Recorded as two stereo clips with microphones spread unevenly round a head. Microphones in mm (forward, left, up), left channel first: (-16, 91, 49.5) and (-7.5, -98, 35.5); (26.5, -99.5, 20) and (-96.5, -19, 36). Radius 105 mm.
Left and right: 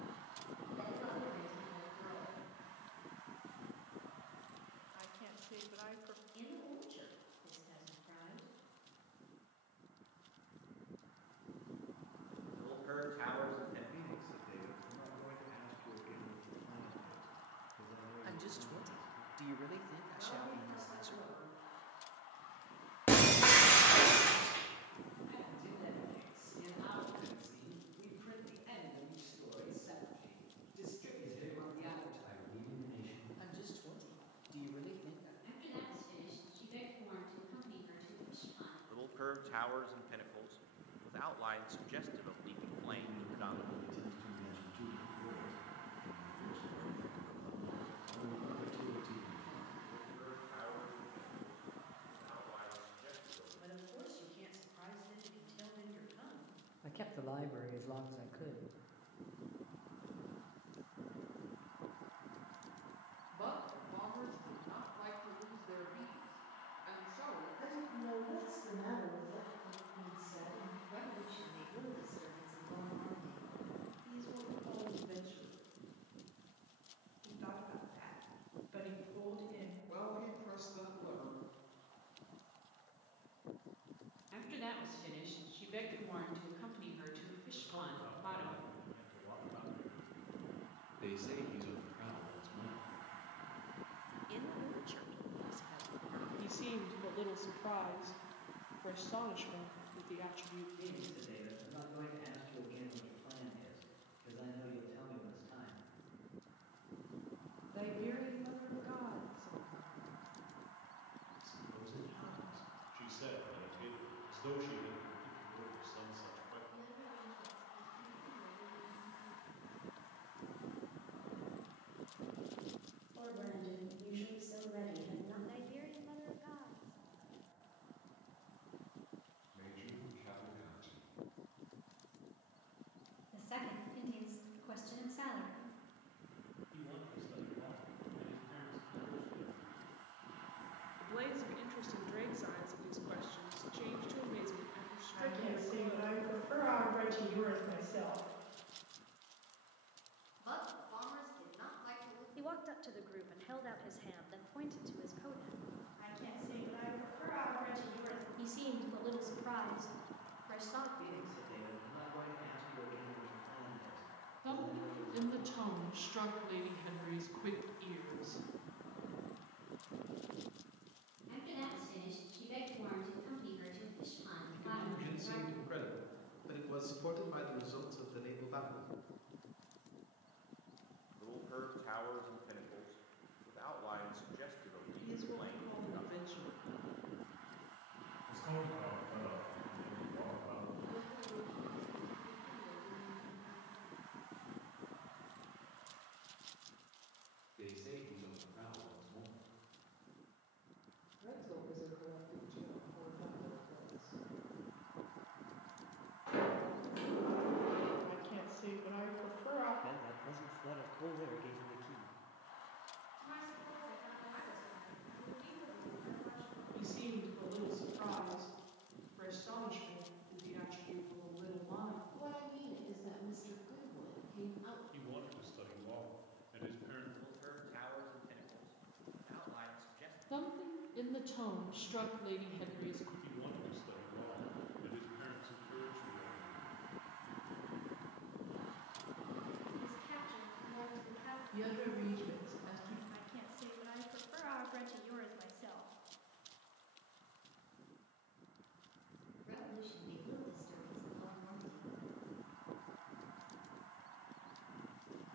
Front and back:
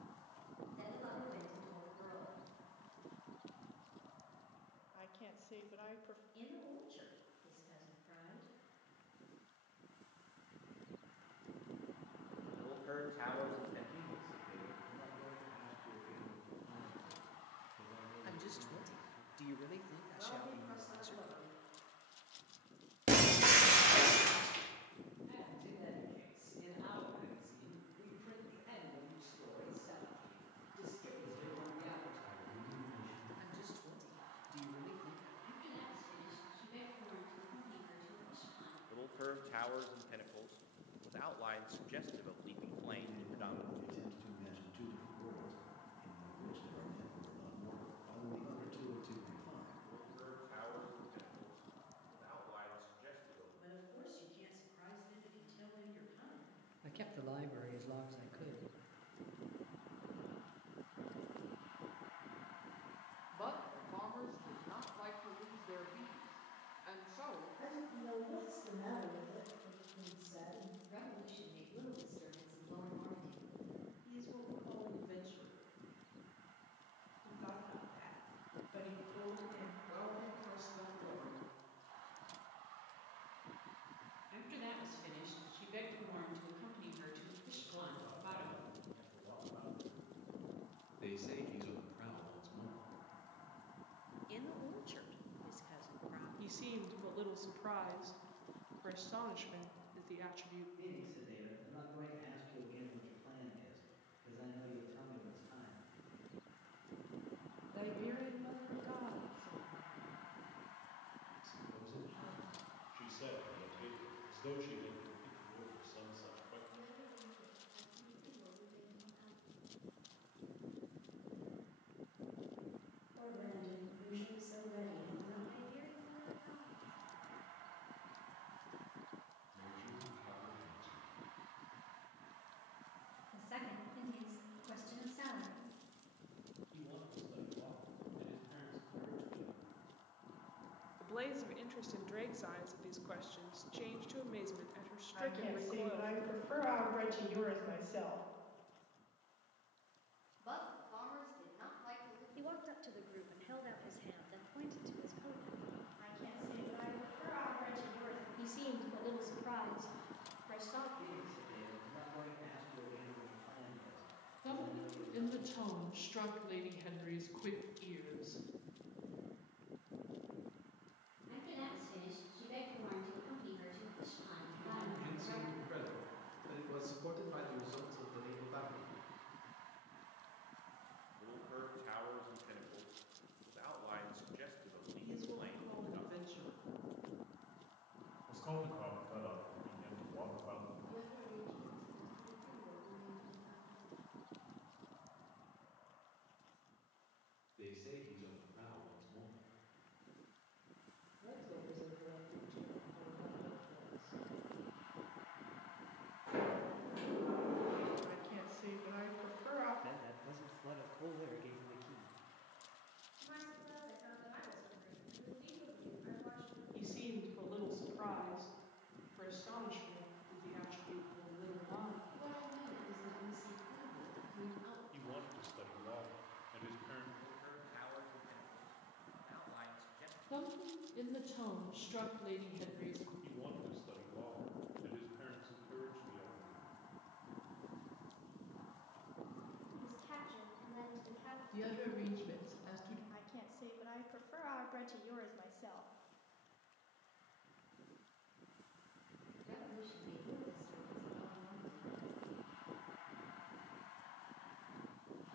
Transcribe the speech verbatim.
I can't see, but I prefer... In the orchard, his cousin cried. The hill curve towers in Phoenix. Okay, I'm not going to ask you again what your plan is, because I know... I'm just twenty. Do you really think I shall be wiser? And in any case, in our magazine, we print the end of each story separately, distributed on the advertising. I'm just twenty. Do you really think I... After that was finished, she begged Warren to accompany her to a fish pond. Little curved towers and pinnacles, with outlines suggestive of leaping flames predominantly. It tends to imagine two different worlds. In the first part, you're one world, while in the other two are two confined. Little curved towers and pinnacles, with outlines suggestive of... But of course you can't surprise them if you tell them you're coming. I kept the library as long as I could. But the farmers did not like to lose their bees, and so... I don't know what's the matter with it, the queen said. Revolution made little disturbance in Bonaparte neighborhood. He is what we call an adventurer. He thought about that, but he pulled in... Well, he pressed that lever. After that was finished, she begged Warren to accompany her to the fish pond motto. They say he's on the prowl once more. In the orchard, his cousin cried. He seemed but little surprised, for astonishment is the attribute. Phoenix, said David, I'm not going to ask you again what your plan is, because I know you'll tell me when it's time. Thy very mother the god, said Margot. I suppose it happens, she said meditatively, as though she had been ignored of some such question. The other angels that feed the world in Poor Brandon, usually so ready, had not... Thy very mother of God, said Margot. Major Catholic Hampton. The second contains a question of salary. He wanted to study law, and his parents encouraged the young man. The blaze of interest in Drake's eyes at these questions changed to amazement at her stricken recoil. I can't see, but I prefer our bread to yours myself. But the farmers did not like to lose... He walked up to the group and held out his hand, then pointed to his kodak. I can't see, but I prefer our bread to yours. He seemed but little surprised, for astonishment... Phoenix, said David, I'm not going to ask you again what your plan is. Something in the tone struck Lady Henry's quick ears. After that was finished, she begged Warren to accompany her to a fish pond. The conclusion seemed incredible, but it was supported by the results of the naval battle. Little curved towers and pinnacles, with outlines suggestive of leaping flames. He is what we call an adventurer. Raskolnikov got up and began to walk about. The other arrangements that feed the world remain confined. They say he's on the prowl once more. Let's hope his Uncle Ed beats Warren for enough work for us. I can't see, but I prefer our... Then that pleasant flood of cold air gave him the key. Marcel said something I was wondering. Do we believe her question? He seemed but little surprised, for astonishment is the attribute of a little mind. What I mean is that Mister Goodwood came out... He wanted to study law, and his parents... Little curved towers and pinnacles, with outlines suggestive... Something in the tone struck Lady Henry's... He wanted to study law, and his parents encouraged the young man. He was captured and led to the capital. The other arrangements as to... I can't see, but I prefer our bread to yours myself. Revolution made little disturbance in Lower Normandy.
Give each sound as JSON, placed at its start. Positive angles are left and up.
{"t": 0.8, "sound": "a woman speaking", "azimuth_deg": 170, "distance_m": 3.0}
{"t": 4.9, "sound": "a woman speaking", "azimuth_deg": -85, "distance_m": 0.6}
{"t": 6.3, "sound": "a woman speaking", "azimuth_deg": 35, "distance_m": 1.9}
{"t": 12.6, "sound": "a man speaking", "azimuth_deg": -105, "distance_m": 0.9}
{"t": 13.9, "sound": "a man speaking", "azimuth_deg": 45, "distance_m": 0.8}
{"t": 18.2, "sound": "a man speaking", "azimuth_deg": -50, "distance_m": 0.5}
{"t": 20.2, "sound": "a woman speaking", "azimuth_deg": -130, "distance_m": 1.4}
{"t": 23.1, "sound": "breaking glass", "azimuth_deg": 170, "distance_m": 1.2}
{"t": 25.3, "sound": "a man speaking", "azimuth_deg": 75, "distance_m": 2.5}
{"t": 31.2, "sound": "a man speaking", "azimuth_deg": 85, "distance_m": 3.0}
{"t": 33.4, "sound": "a man speaking", "azimuth_deg": 160, "distance_m": 1.1}
{"t": 35.4, "sound": "a woman speaking", "azimuth_deg": 35, "distance_m": 3.5}
{"t": 38.9, "sound": "a man speaking", "azimuth_deg": -70, "distance_m": 0.5}
{"t": 42.9, "sound": "a man speaking", "azimuth_deg": -75, "distance_m": 1.1}
{"t": 49.8, "sound": "a man speaking", "azimuth_deg": -155, "distance_m": 1.9}
{"t": 53.6, "sound": "a woman speaking", "azimuth_deg": 5, "distance_m": 2.0}
{"t": 56.8, "sound": "a man speaking", "azimuth_deg": 170, "distance_m": 0.6}
{"t": 63.3, "sound": "a woman speaking", "azimuth_deg": -125, "distance_m": 1.0}
{"t": 67.6, "sound": "a woman speaking", "azimuth_deg": 70, "distance_m": 3.0}
{"t": 70.8, "sound": "a woman speaking", "azimuth_deg": 30, "distance_m": 2.0}
{"t": 74.0, "sound": "a woman speaking", "azimuth_deg": -30, "distance_m": 1.4}
{"t": 77.2, "sound": "a woman speaking", "azimuth_deg": -45, "distance_m": 1.5}
{"t": 79.9, "sound": "a woman speaking", "azimuth_deg": 135, "distance_m": 1.4}
{"t": 84.3, "sound": "a woman speaking", "azimuth_deg": 175, "distance_m": 1.7}
{"t": 87.6, "sound": "a man speaking", "azimuth_deg": 105, "distance_m": 1.2}
{"t": 91.0, "sound": "a man speaking", "azimuth_deg": -40, "distance_m": 1.0}
{"t": 94.3, "sound": "a woman speaking", "azimuth_deg": -60, "distance_m": 0.6}
{"t": 96.4, "sound": "a woman speaking", "azimuth_deg": 155, "distance_m": 0.5}
{"t": 100.8, "sound": "a man speaking", "azimuth_deg": 120, "distance_m": 2.5}
{"t": 107.7, "sound": "a woman speaking", "azimuth_deg": -155, "distance_m": 1.2}
{"t": 111.4, "sound": "a man speaking", "azimuth_deg": -70, "distance_m": 1.7}
{"t": 116.7, "sound": "a woman speaking", "azimuth_deg": 95, "distance_m": 1.9}
{"t": 123.2, "sound": "a woman speaking", "azimuth_deg": 165, "distance_m": 3.0}
{"t": 125.5, "sound": "a woman speaking", "azimuth_deg": 0, "distance_m": 0.9}
{"t": 129.5, "sound": "a man speaking", "azimuth_deg": 145, "distance_m": 2.5}
{"t": 133.3, "sound": "a woman speaking", "azimuth_deg": 30, "distance_m": 1.1}
{"t": 136.7, "sound": "a man speaking", "azimuth_deg": -175, "distance_m": 3.5}
{"t": 141.0, "sound": "a woman speaking", "azimuth_deg": -125, "distance_m": 0.7}
{"t": 145.1, "sound": "a woman speaking", "azimuth_deg": -115, "distance_m": 3.0}
{"t": 150.4, "sound": "a woman speaking", "azimuth_deg": 65, "distance_m": 1.8}
{"t": 152.4, "sound": "a woman speaking", "azimuth_deg": -175, "distance_m": 0.7}
{"t": 156.0, "sound": "a woman speaking", "azimuth_deg": 45, "distance_m": 3.5}
{"t": 158.4, "sound": "a woman speaking", "azimuth_deg": -65, "distance_m": 1.2}
{"t": 161.0, "sound": "a man speaking", "azimuth_deg": 85, "distance_m": 2.5}
{"t": 164.4, "sound": "a woman speaking", "azimuth_deg": -60, "distance_m": 1.1}
{"t": 171.3, "sound": "a woman speaking", "azimuth_deg": 90, "distance_m": 2.5}
{"t": 174.5, "sound": "a man speaking", "azimuth_deg": 115, "distance_m": 1.1}
{"t": 181.2, "sound": "a man speaking", "azimuth_deg": 165, "distance_m": 0.8}
{"t": 185.0, "sound": "a woman speaking", "azimuth_deg": 125, "distance_m": 0.9}
{"t": 188.3, "sound": "a man speaking", "azimuth_deg": -125, "distance_m": 3.0}
{"t": 190.9, "sound": "a woman speaking", "azimuth_deg": 150, "distance_m": 3.0}
{"t": 197.6, "sound": "a man speaking", "azimuth_deg": 175, "distance_m": 3.5}
{"t": 201.2, "sound": "a woman speaking", "azimuth_deg": 170, "distance_m": 3.5}
{"t": 206.3, "sound": "a sliding door", "azimuth_deg": 75, "distance_m": 1.9}
{"t": 208.0, "sound": "a woman speaking", "azimuth_deg": 155, "distance_m": 0.9}
{"t": 209.8, "sound": "a man speaking", "azimuth_deg": 135, "distance_m": 0.5}
{"t": 213.2, "sound": "a woman speaking", "azimuth_deg": 100, "distance_m": 2.5}
{"t": 216.7, "sound": "a woman speaking", "azimuth_deg": -115, "distance_m": 3.0}
{"t": 222.1, "sound": "a woman speaking", "azimuth_deg": 155, "distance_m": 1.1}
{"t": 224.9, "sound": "a man speaking", "azimuth_deg": -125, "distance_m": 1.2}
{"t": 227.1, "sound": "a man speaking", "azimuth_deg": -35, "distance_m": 1.1}
{"t": 230.3, "sound": "a woman speaking", "azimuth_deg": 30, "distance_m": 0.6}
{"t": 233.2, "sound": "a man speaking", "azimuth_deg": 60, "distance_m": 0.9}
{"t": 239.7, "sound": "a woman speaking", "azimuth_deg": 40, "distance_m": 1.5}
{"t": 241.5, "sound": "a woman speaking", "azimuth_deg": -50, "distance_m": 0.8}
{"t": 243.1, "sound": "a woman speaking", "azimuth_deg": -100, "distance_m": 0.8}
{"t": 249.4, "sound": "a woman speaking", "azimuth_deg": 50, "distance_m": 2.0}